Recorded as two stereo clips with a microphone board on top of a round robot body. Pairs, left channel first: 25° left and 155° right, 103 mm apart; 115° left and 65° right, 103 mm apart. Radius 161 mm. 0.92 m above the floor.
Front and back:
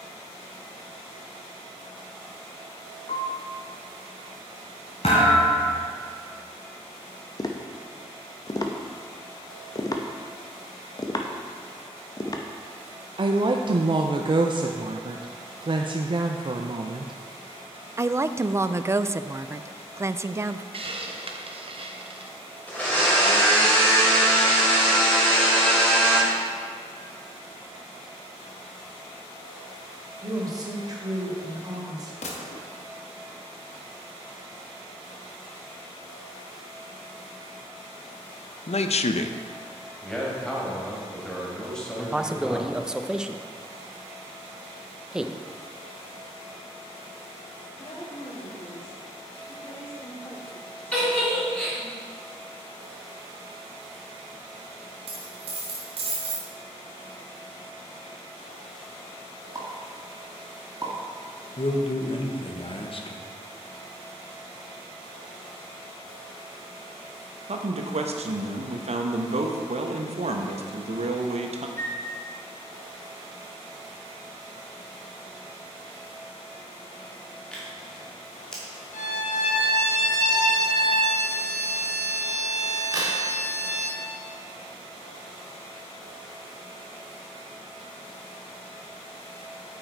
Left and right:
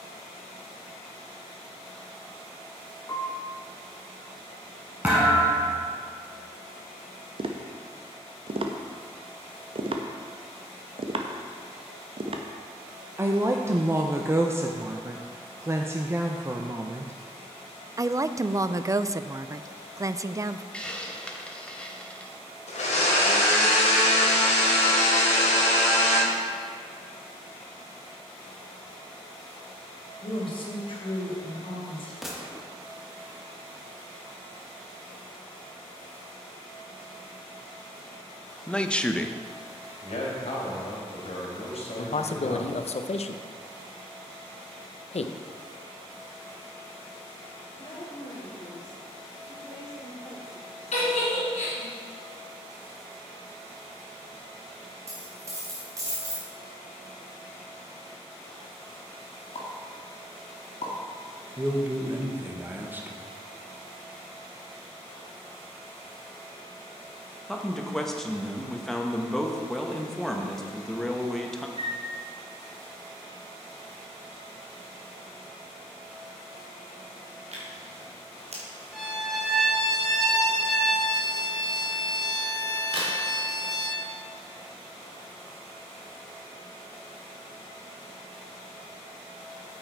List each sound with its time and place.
3.1 s a piano: 50° left, 0.9 m
5.0 s a thud: 5° left, 0.9 m
7.4 s tapping: 35° right, 0.6 m
13.2 s a woman speaking: 130° right, 0.7 m
18.0 s a woman speaking: 110° right, 0.5 m
20.7 s a hiss: 170° right, 1.2 m
22.7 s a blender: 100° left, 1.6 m
30.2 s a woman speaking: 150° left, 2.0 m
32.2 s a gunshot: 20° left, 0.9 m
38.7 s a man speaking: 30° left, 0.6 m
40.0 s a man speaking: 105° left, 2.5 m
42.0 s a man speaking: 120° left, 0.7 m
47.8 s a woman speaking: 55° left, 3.5 m
50.9 s a giggle: 100° left, 2 m
55.1 s a dropped coin: 130° right, 0.8 m
59.5 s a pop: 145° left, 1.8 m
61.6 s a man speaking: straight ahead, 1.2 m
67.5 s a man speaking: 160° right, 1.1 m
71.8 s a flute: 40° right, 1.4 m
77.5 s tearing paper: 60° right, 2.5 m
78.9 s a violin: 25° left, 0.7 m
82.9 s a crack: 105° right, 1.2 m